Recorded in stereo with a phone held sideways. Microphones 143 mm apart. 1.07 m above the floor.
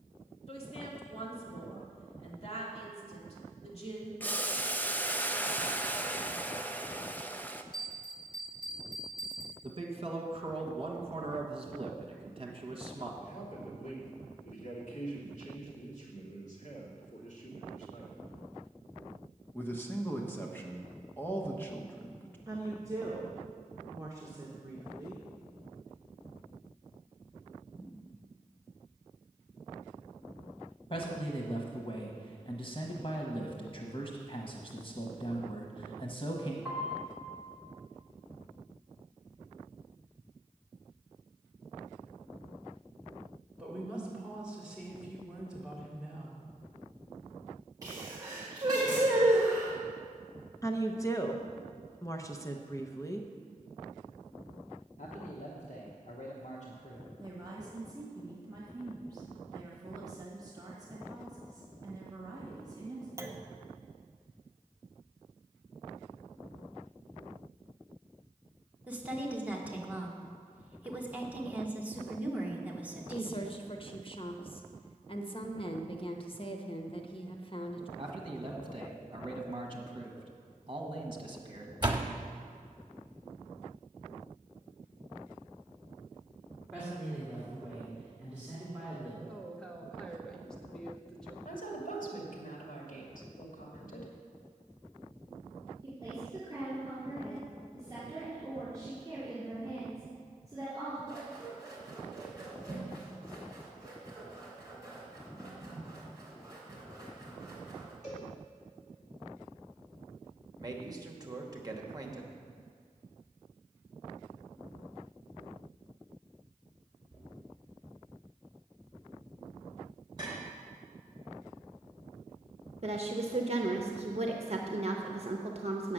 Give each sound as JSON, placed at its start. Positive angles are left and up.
{"t": 0.5, "sound": "a woman speaking", "side_deg": 45, "distance_m": 2.5}
{"t": 4.2, "sound": "boiling", "side_deg": 10, "distance_m": 0.5}
{"t": 7.7, "sound": "a bell", "side_deg": 30, "distance_m": 1.3}
{"t": 9.6, "sound": "a man speaking", "side_deg": -40, "distance_m": 1.4}
{"t": 13.2, "sound": "a man speaking", "side_deg": 55, "distance_m": 3.0}
{"t": 19.5, "sound": "a man speaking", "side_deg": 15, "distance_m": 1.2}
{"t": 22.5, "sound": "a woman speaking", "side_deg": -25, "distance_m": 1.2}
{"t": 27.7, "sound": "a thud", "side_deg": -10, "distance_m": 2.5}
{"t": 30.9, "sound": "a man speaking", "side_deg": 45, "distance_m": 1.1}
{"t": 36.6, "sound": "a piano", "side_deg": 0, "distance_m": 2.5}
{"t": 43.6, "sound": "a woman speaking", "side_deg": -5, "distance_m": 3.0}
{"t": 47.8, "sound": "a sneeze", "side_deg": -25, "distance_m": 1.4}
{"t": 50.6, "sound": "a woman speaking", "side_deg": 20, "distance_m": 0.7}
{"t": 55.0, "sound": "a man speaking", "side_deg": 55, "distance_m": 1.0}
{"t": 57.2, "sound": "a woman speaking", "side_deg": -25, "distance_m": 1.7}
{"t": 63.2, "sound": "a clunk", "side_deg": -20, "distance_m": 0.8}
{"t": 68.9, "sound": "a woman speaking", "side_deg": -10, "distance_m": 1.5}
{"t": 73.1, "sound": "a woman speaking", "side_deg": 40, "distance_m": 1.0}
{"t": 78.0, "sound": "a man speaking", "side_deg": -35, "distance_m": 1.5}
{"t": 81.8, "sound": "a door slam", "side_deg": -30, "distance_m": 0.9}
{"t": 86.7, "sound": "a man speaking", "side_deg": -10, "distance_m": 2.5}
{"t": 89.2, "sound": "a woman speaking", "side_deg": 5, "distance_m": 0.7}
{"t": 91.5, "sound": "a woman speaking", "side_deg": 75, "distance_m": 2.5}
{"t": 95.8, "sound": "a woman speaking", "side_deg": -25, "distance_m": 3.5}
{"t": 101.1, "sound": "scissors", "side_deg": -25, "distance_m": 3.0}
{"t": 108.0, "sound": "a cowbell", "side_deg": 55, "distance_m": 2.5}
{"t": 110.6, "sound": "a man speaking", "side_deg": -25, "distance_m": 1.2}
{"t": 117.1, "sound": "knocking", "side_deg": -25, "distance_m": 3.0}
{"t": 122.8, "sound": "a woman speaking", "side_deg": -45, "distance_m": 0.8}